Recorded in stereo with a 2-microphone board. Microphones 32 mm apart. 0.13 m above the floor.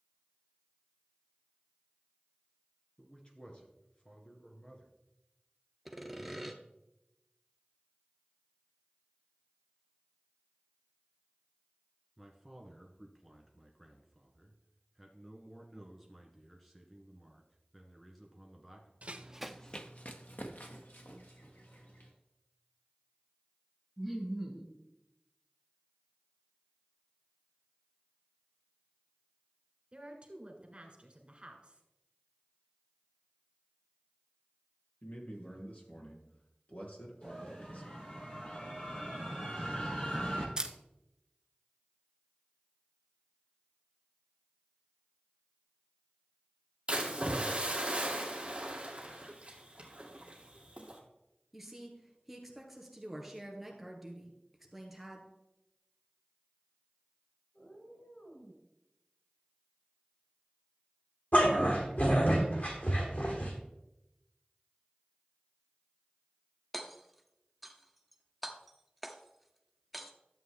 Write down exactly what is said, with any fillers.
But which was it, father or mother? My father, replied my grandfather, had no more nose, my dear, saving the mark, than there is upon the back of it. There are two of the masters of the house. You made me learn this morning, blessed are others. You see, he expects us to do our share of night guard duty, explained Tad.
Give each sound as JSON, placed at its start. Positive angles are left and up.
{"t": 3.0, "sound": "a man speaking", "side_deg": 30, "distance_m": 2.0}
{"t": 5.8, "sound": "sawing", "side_deg": 0, "distance_m": 0.9}
{"t": 12.2, "sound": "a man speaking", "side_deg": 5, "distance_m": 1.4}
{"t": 19.0, "sound": "running footsteps", "side_deg": -45, "distance_m": 1.0}
{"t": 24.0, "sound": "laughter", "side_deg": 0, "distance_m": 1.7}
{"t": 29.9, "sound": "a woman speaking", "side_deg": -35, "distance_m": 1.8}
{"t": 35.0, "sound": "a man speaking", "side_deg": 60, "distance_m": 3.5}
{"t": 37.2, "sound": "a scream", "side_deg": 30, "distance_m": 3.5}
{"t": 40.6, "sound": "a camera shutter", "side_deg": -25, "distance_m": 0.8}
{"t": 46.9, "sound": "a splash", "side_deg": -35, "distance_m": 2.0}
{"t": 51.5, "sound": "a woman speaking", "side_deg": -5, "distance_m": 2.0}
{"t": 57.5, "sound": "a cat meowing", "side_deg": 60, "distance_m": 5.0}
{"t": 61.3, "sound": "a dog barking", "side_deg": 55, "distance_m": 3.0}
{"t": 66.7, "sound": "hammering", "side_deg": 0, "distance_m": 0.9}